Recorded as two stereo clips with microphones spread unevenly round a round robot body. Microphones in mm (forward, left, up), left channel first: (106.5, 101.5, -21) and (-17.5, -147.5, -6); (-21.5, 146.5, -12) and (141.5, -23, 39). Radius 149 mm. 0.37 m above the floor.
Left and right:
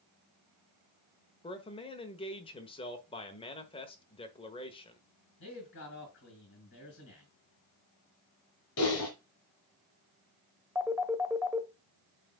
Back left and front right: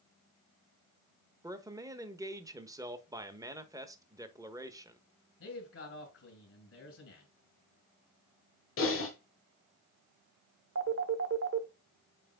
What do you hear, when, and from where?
1.4 s a man speaking: 40° left, 1.0 m
5.4 s a man speaking: 115° left, 5 m
8.8 s typing on a keyboard: 105° left, 3.5 m
10.8 s a phone ringing: 35° right, 1.2 m